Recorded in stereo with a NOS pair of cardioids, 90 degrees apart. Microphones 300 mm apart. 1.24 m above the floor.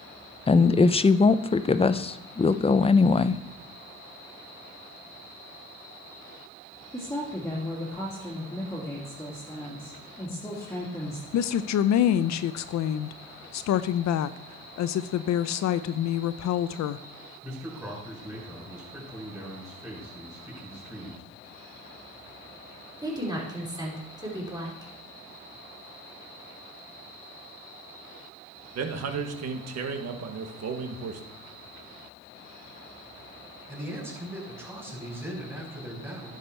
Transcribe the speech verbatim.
And if she won't forgive us, we'll go anyway. He stopped again where the costume of Micklegate still stands, and still strengthens. Mister Germain, she exclaimed, starting back, as if the bare sight of me repelled her. Mister Crocker's makeup was prickling down his face in sticky streams. They do not consent to be black. Then the hunters came tearing up on their foaming horses. And the ants commit atrocities in and after their battle.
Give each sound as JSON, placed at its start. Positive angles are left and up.
{"t": 0.5, "sound": "a woman speaking", "azimuth_deg": 20, "distance_m": 0.6}
{"t": 6.9, "sound": "a woman speaking", "azimuth_deg": 10, "distance_m": 2.5}
{"t": 11.3, "sound": "a woman speaking", "azimuth_deg": 65, "distance_m": 0.6}
{"t": 17.4, "sound": "a man speaking", "azimuth_deg": -5, "distance_m": 5.0}
{"t": 23.0, "sound": "a woman speaking", "azimuth_deg": -15, "distance_m": 4.0}
{"t": 28.8, "sound": "a man speaking", "azimuth_deg": -60, "distance_m": 1.6}
{"t": 33.7, "sound": "a man speaking", "azimuth_deg": -10, "distance_m": 4.5}